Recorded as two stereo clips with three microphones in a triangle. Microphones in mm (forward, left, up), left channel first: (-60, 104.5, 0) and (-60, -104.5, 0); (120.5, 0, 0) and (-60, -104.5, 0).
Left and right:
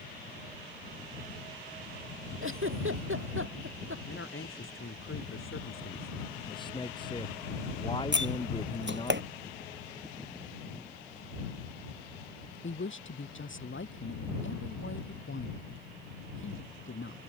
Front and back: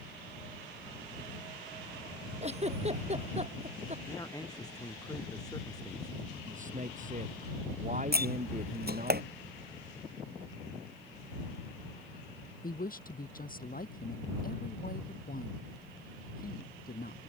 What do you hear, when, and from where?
2.4 s a giggle: 90° right
4.1 s a man speaking: 100° left
6.5 s a man speaking: 160° left
8.1 s a door slam: 110° right
12.6 s a woman speaking: 75° left